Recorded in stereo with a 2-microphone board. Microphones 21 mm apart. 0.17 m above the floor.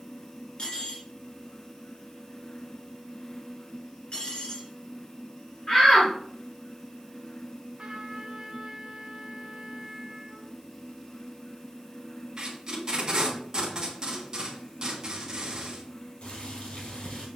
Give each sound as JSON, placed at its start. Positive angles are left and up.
{"t": 0.6, "sound": "cutlery clinking", "side_deg": 45, "distance_m": 1.4}
{"t": 5.7, "sound": "a shout", "side_deg": 40, "distance_m": 2.5}
{"t": 7.8, "sound": "a trumpet", "side_deg": -40, "distance_m": 1.9}
{"t": 12.4, "sound": "tape being pulled", "side_deg": -30, "distance_m": 1.4}
{"t": 16.2, "sound": "boiling", "side_deg": 65, "distance_m": 1.6}